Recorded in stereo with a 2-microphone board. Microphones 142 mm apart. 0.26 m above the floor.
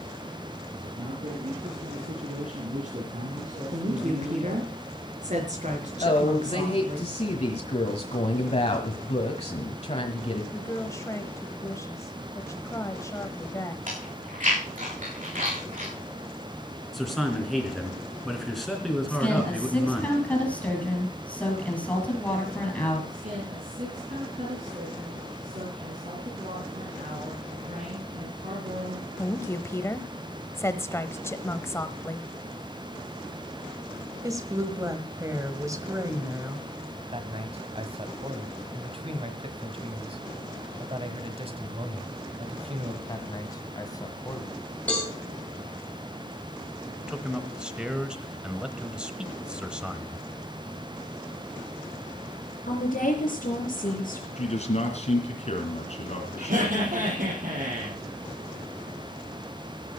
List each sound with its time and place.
0.7 s a man speaking: 60° right (ahead or behind), 4 m
3.7 s a woman speaking: 55° right (ahead or behind), 4 m
6.0 s a woman speaking: 45° left (ahead or behind), 1.6 m
10.5 s a woman speaking: 20° left (ahead or behind), 1.0 m
13.9 s chewing: 70° right (ahead or behind), 8 m
16.9 s a man speaking: centre (ahead or behind), 3.5 m
19.1 s a woman speaking: 10° left (ahead or behind), 5 m
23.1 s a woman speaking: 65° right (ahead or behind), 3.5 m
29.2 s a woman speaking: 20° left (ahead or behind), 1.0 m
34.2 s a woman speaking: 25° right (ahead or behind), 1.5 m
37.1 s a man speaking: 40° right (ahead or behind), 1.6 m
43.1 s a man speaking: 25° left (ahead or behind), 1.6 m
44.9 s a cowbell: 10° left (ahead or behind), 5 m
46.9 s a man speaking: 5° right (ahead or behind), 1.0 m
52.7 s a woman speaking: 70° left (ahead or behind), 4.5 m
54.4 s a man speaking: 50° left (ahead or behind), 3.5 m
56.4 s laughter: 80° right, 6.5 m